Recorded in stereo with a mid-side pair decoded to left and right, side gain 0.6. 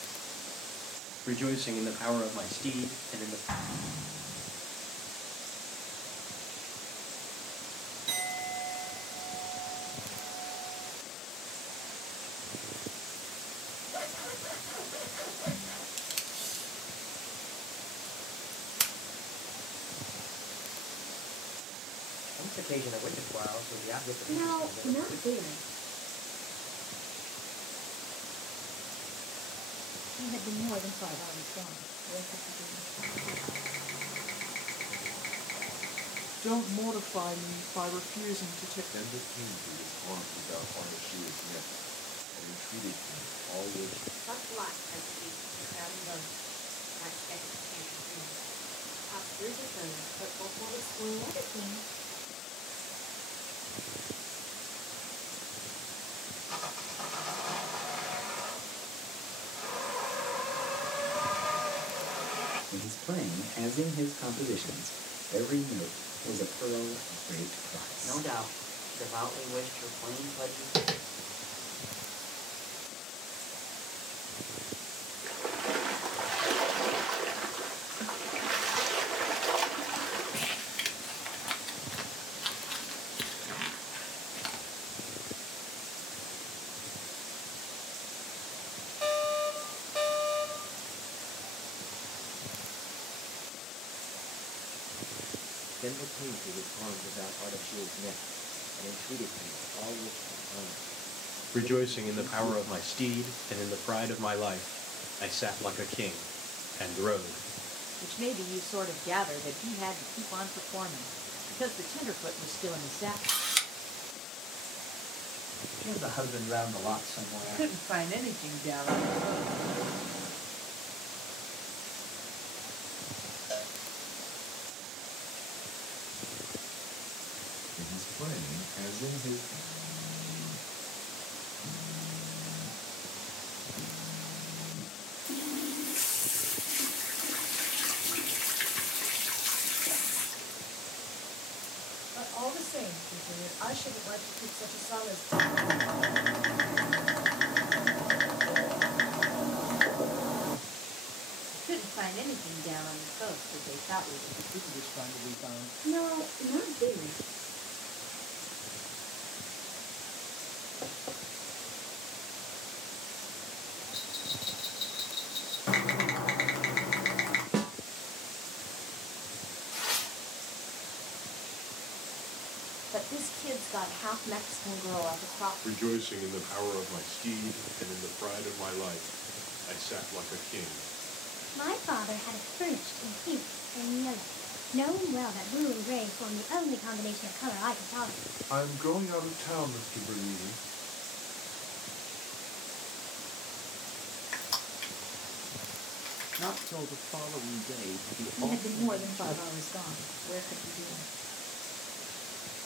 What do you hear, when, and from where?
1.3 s a man speaking: 5° left, 0.8 m
3.5 s an explosion: 25° left, 1.2 m
8.1 s a clink: 70° right, 1.1 m
13.9 s scissors: 5° left, 1.3 m
16.0 s tape being pulled: 20° right, 0.6 m
22.4 s a man speaking: 65° left, 0.7 m
24.3 s a woman speaking: 60° right, 0.6 m
30.2 s a woman speaking: 30° left, 0.7 m
33.0 s typing on a keyboard: 40° left, 0.9 m
36.4 s a woman speaking: 40° left, 0.6 m
38.9 s a man speaking: 55° left, 0.7 m
44.2 s a woman speaking: 15° left, 1.1 m
50.6 s a woman speaking: 65° left, 1.0 m
56.5 s sawing: 30° left, 1.1 m
62.7 s a man speaking: 50° right, 0.9 m
68.0 s a man speaking: 10° left, 1.2 m
70.8 s tapping: 35° right, 0.8 m
75.2 s a splash: 35° right, 0.5 m
80.3 s crumpling: 10° left, 0.7 m
89.0 s an alarm: 5° left, 1.5 m
95.8 s a man speaking: 20° left, 0.5 m
101.5 s a man speaking: 35° left, 0.6 m
108.0 s a man speaking: 10° left, 0.5 m
113.2 s a camera shutter: 5° right, 0.7 m
115.8 s a man speaking: 15° left, 1.2 m
117.4 s a woman speaking: 50° right, 0.8 m
118.9 s an explosion: 40° right, 1.0 m
123.5 s a cowbell: 15° left, 1.3 m
127.8 s a man speaking: 5° right, 1.2 m
129.5 s a phone buzzing: 45° left, 0.5 m
135.2 s a running tap: 55° left, 0.7 m
142.2 s a woman speaking: 5° right, 1.3 m
145.3 s typing on a keyboard: straight ahead, 0.9 m
151.5 s a woman speaking: 55° right, 0.9 m
154.5 s a man speaking: 30° left, 0.8 m
155.8 s a woman speaking: 45° right, 0.9 m
160.8 s tapping: 15° left, 1.0 m
163.9 s a bell: 65° left, 0.8 m
165.7 s typing on a keyboard: 60° left, 0.7 m
167.5 s a snare drum: 25° right, 0.6 m
169.7 s tearing paper: 55° left, 1.0 m
172.9 s a woman speaking: 25° left, 0.9 m
175.6 s a man speaking: 30° right, 0.9 m
181.6 s a woman speaking: 60° left, 0.6 m
188.5 s a man speaking: 70° left, 0.7 m
194.3 s crushing: 70° left, 1.2 m
196.4 s a woman speaking: 10° left, 0.6 m
198.4 s a woman speaking: 15° left, 0.9 m